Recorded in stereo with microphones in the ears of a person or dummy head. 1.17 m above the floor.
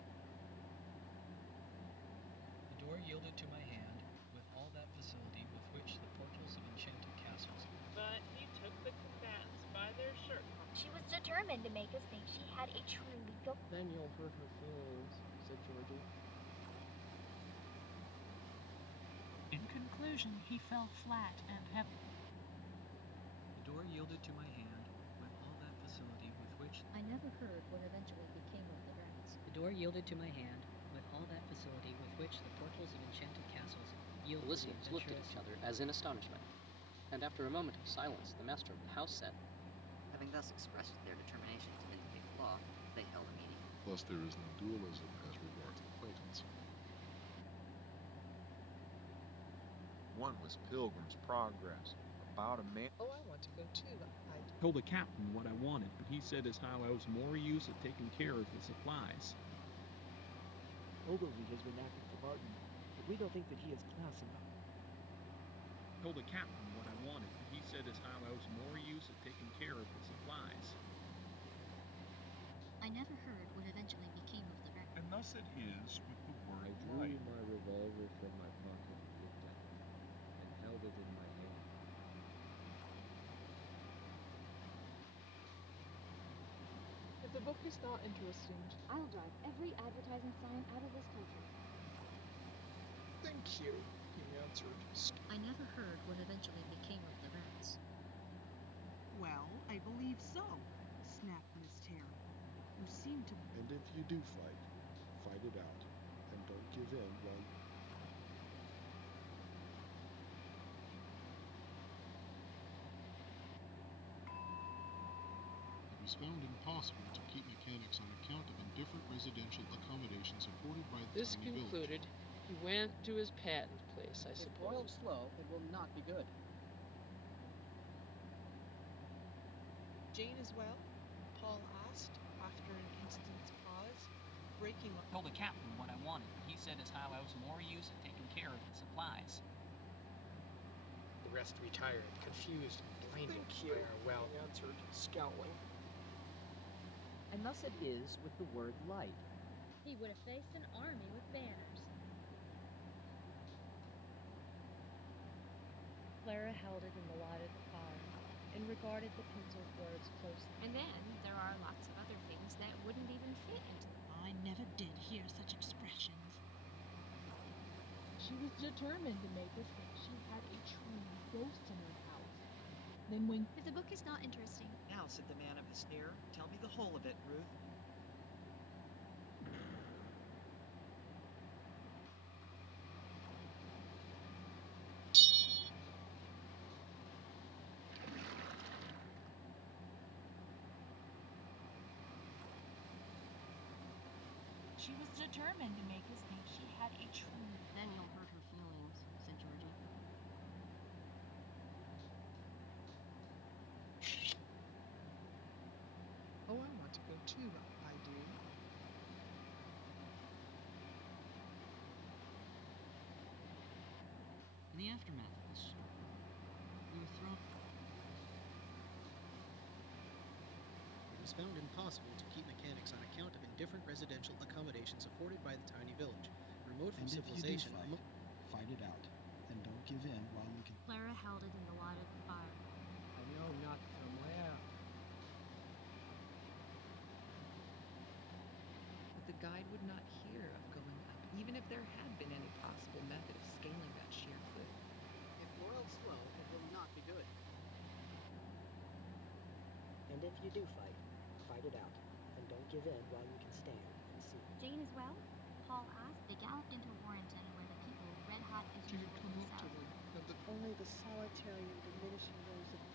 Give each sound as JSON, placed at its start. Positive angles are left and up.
{"t": 2.7, "sound": "a man speaking", "side_deg": -50}
{"t": 7.9, "sound": "a woman speaking", "side_deg": 45}
{"t": 10.8, "sound": "a woman speaking", "side_deg": -5}
{"t": 13.6, "sound": "a woman speaking", "side_deg": 20}
{"t": 19.5, "sound": "a woman speaking", "side_deg": 60}
{"t": 23.6, "sound": "a man speaking", "side_deg": 85}
{"t": 26.9, "sound": "a woman speaking", "side_deg": -65}
{"t": 29.5, "sound": "a man speaking", "side_deg": 55}
{"t": 34.4, "sound": "a man speaking", "side_deg": -25}
{"t": 40.1, "sound": "a man speaking", "side_deg": -80}
{"t": 43.9, "sound": "a man speaking", "side_deg": 0}
{"t": 50.1, "sound": "a man speaking", "side_deg": -20}
{"t": 53.0, "sound": "a woman speaking", "side_deg": 30}
{"t": 54.6, "sound": "a man speaking", "side_deg": 60}
{"t": 61.0, "sound": "a man speaking", "side_deg": -35}
{"t": 66.0, "sound": "a man speaking", "side_deg": 5}
{"t": 72.8, "sound": "a woman speaking", "side_deg": -60}
{"t": 75.0, "sound": "a man speaking", "side_deg": 45}
{"t": 76.6, "sound": "a man speaking", "side_deg": -65}
{"t": 87.2, "sound": "a woman speaking", "side_deg": 25}
{"t": 88.9, "sound": "a woman speaking", "side_deg": -30}
{"t": 93.2, "sound": "a woman speaking", "side_deg": -55}
{"t": 95.3, "sound": "a woman speaking", "side_deg": -75}
{"t": 99.1, "sound": "a woman speaking", "side_deg": 50}
{"t": 103.5, "sound": "a man speaking", "side_deg": -60}
{"t": 114.3, "sound": "a bell", "side_deg": 55}
{"t": 115.9, "sound": "a man speaking", "side_deg": 30}
{"t": 121.1, "sound": "a woman speaking", "side_deg": 0}
{"t": 124.4, "sound": "a man speaking", "side_deg": -25}
{"t": 130.1, "sound": "a woman speaking", "side_deg": 55}
{"t": 135.1, "sound": "a man speaking", "side_deg": -5}
{"t": 141.2, "sound": "a man speaking", "side_deg": 80}
{"t": 143.3, "sound": "a woman speaking", "side_deg": -35}
{"t": 147.3, "sound": "a man speaking", "side_deg": 20}
{"t": 149.8, "sound": "a woman speaking", "side_deg": 30}
{"t": 156.2, "sound": "a woman speaking", "side_deg": 5}
{"t": 160.6, "sound": "a woman speaking", "side_deg": -80}
{"t": 164.1, "sound": "a woman speaking", "side_deg": -40}
{"t": 168.2, "sound": "a woman speaking", "side_deg": 25}
{"t": 173.6, "sound": "a woman speaking", "side_deg": 65}
{"t": 174.9, "sound": "a man speaking", "side_deg": 80}
{"t": 179.4, "sound": "an explosion", "side_deg": 50}
{"t": 185.1, "sound": "a bell", "side_deg": -60}
{"t": 187.9, "sound": "a splash", "side_deg": -45}
{"t": 194.8, "sound": "a woman speaking", "side_deg": -35}
{"t": 197.7, "sound": "a woman speaking", "side_deg": 70}
{"t": 204.0, "sound": "cutlery clinking", "side_deg": 70}
{"t": 206.5, "sound": "a woman speaking", "side_deg": -70}
{"t": 214.7, "sound": "a man speaking", "side_deg": -45}
{"t": 221.1, "sound": "a man speaking", "side_deg": -55}
{"t": 227.0, "sound": "a man speaking", "side_deg": 55}
{"t": 230.9, "sound": "a woman speaking", "side_deg": -80}
{"t": 233.2, "sound": "a man speaking", "side_deg": 70}
{"t": 239.2, "sound": "a woman speaking", "side_deg": 40}
{"t": 245.4, "sound": "a man speaking", "side_deg": 80}
{"t": 250.1, "sound": "a man speaking", "side_deg": 45}
{"t": 254.6, "sound": "a woman speaking", "side_deg": -10}
{"t": 256.3, "sound": "a woman speaking", "side_deg": -20}
{"t": 258.9, "sound": "a woman speaking", "side_deg": 60}
{"t": 260.5, "sound": "a woman speaking", "side_deg": -15}